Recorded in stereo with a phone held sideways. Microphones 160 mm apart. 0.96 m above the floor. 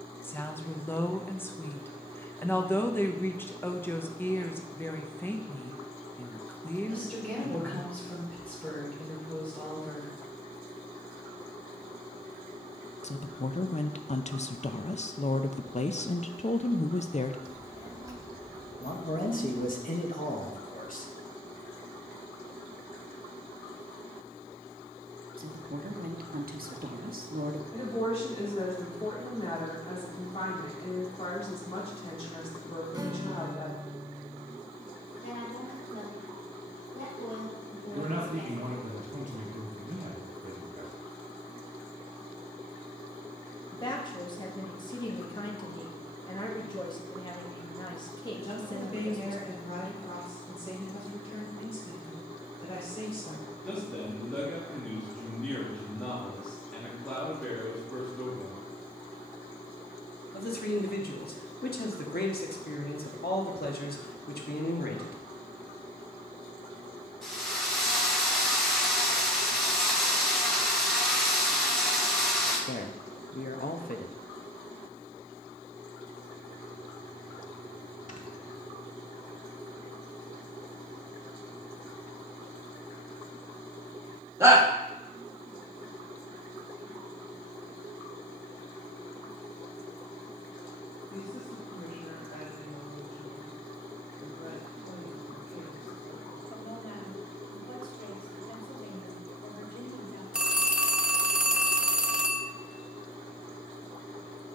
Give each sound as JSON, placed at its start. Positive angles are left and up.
{"t": 0.2, "sound": "a woman speaking", "side_deg": 15, "distance_m": 0.7}
{"t": 6.8, "sound": "a woman speaking", "side_deg": 10, "distance_m": 3.0}
{"t": 13.0, "sound": "a woman speaking", "side_deg": 45, "distance_m": 0.5}
{"t": 17.5, "sound": "a child speaking", "side_deg": -20, "distance_m": 1.0}
{"t": 18.8, "sound": "a man speaking", "side_deg": 60, "distance_m": 1.2}
{"t": 25.4, "sound": "a woman speaking", "side_deg": -65, "distance_m": 1.0}
{"t": 27.7, "sound": "a woman speaking", "side_deg": 40, "distance_m": 2.5}
{"t": 32.9, "sound": "a guitar", "side_deg": -25, "distance_m": 0.8}
{"t": 35.2, "sound": "a woman speaking", "side_deg": 65, "distance_m": 4.0}
{"t": 37.9, "sound": "a man speaking", "side_deg": -55, "distance_m": 1.1}
{"t": 43.7, "sound": "a woman speaking", "side_deg": 30, "distance_m": 1.4}
{"t": 48.4, "sound": "a woman speaking", "side_deg": 40, "distance_m": 2.5}
{"t": 53.6, "sound": "a man speaking", "side_deg": 10, "distance_m": 1.8}
{"t": 60.3, "sound": "a man speaking", "side_deg": 80, "distance_m": 1.3}
{"t": 67.2, "sound": "a drill", "side_deg": 5, "distance_m": 4.5}
{"t": 72.7, "sound": "a man speaking", "side_deg": 65, "distance_m": 0.8}
{"t": 78.1, "sound": "snoring", "side_deg": 55, "distance_m": 1.1}
{"t": 84.4, "sound": "a shout", "side_deg": -20, "distance_m": 1.8}
{"t": 91.1, "sound": "a woman speaking", "side_deg": 45, "distance_m": 1.5}
{"t": 96.5, "sound": "a woman speaking", "side_deg": 65, "distance_m": 1.9}
{"t": 100.3, "sound": "a phone ringing", "side_deg": -5, "distance_m": 0.8}